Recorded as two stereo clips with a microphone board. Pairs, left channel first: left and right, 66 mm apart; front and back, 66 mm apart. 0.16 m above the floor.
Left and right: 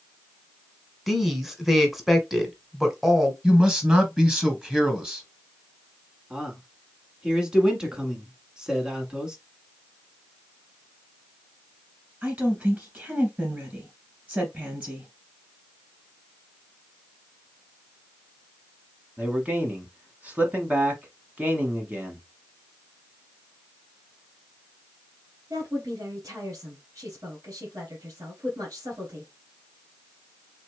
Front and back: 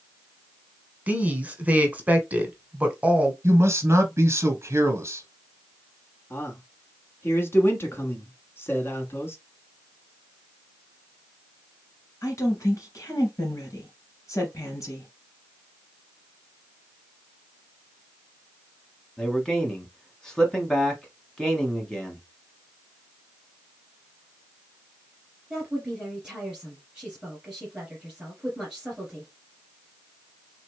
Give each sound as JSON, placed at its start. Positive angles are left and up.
{"t": 1.1, "sound": "a woman speaking", "azimuth_deg": -175, "distance_m": 1.1}
{"t": 3.4, "sound": "a man speaking", "azimuth_deg": -165, "distance_m": 1.5}
{"t": 6.3, "sound": "a man speaking", "azimuth_deg": -15, "distance_m": 1.2}
{"t": 12.2, "sound": "a woman speaking", "azimuth_deg": -30, "distance_m": 2.5}
{"t": 19.2, "sound": "a man speaking", "azimuth_deg": -65, "distance_m": 1.2}
{"t": 25.5, "sound": "a woman speaking", "azimuth_deg": -100, "distance_m": 2.5}